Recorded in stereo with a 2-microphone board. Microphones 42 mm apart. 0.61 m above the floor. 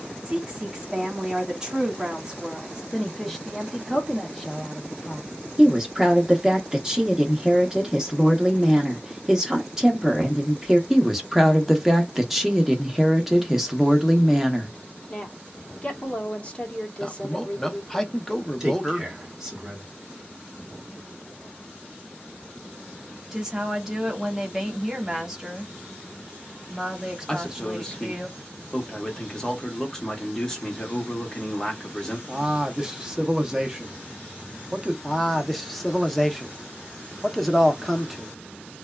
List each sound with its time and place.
0.2 s a woman speaking: 10° right (ahead or behind), 1.2 m
2.9 s a woman speaking: 5° left (ahead or behind), 0.6 m
5.6 s a woman speaking: 10° right (ahead or behind), 0.8 m
10.9 s a woman speaking: 5° right (ahead or behind), 0.7 m
15.1 s a woman speaking: 30° left (ahead or behind), 1.0 m
17.0 s a man speaking: 10° left (ahead or behind), 0.5 m
18.6 s a man speaking: 5° right (ahead or behind), 1.5 m
23.3 s a woman speaking: 15° right (ahead or behind), 0.9 m
27.3 s a man speaking: 15° left (ahead or behind), 0.9 m
32.3 s a man speaking: 10° right (ahead or behind), 0.7 m
35.0 s a man speaking: centre (ahead or behind), 0.6 m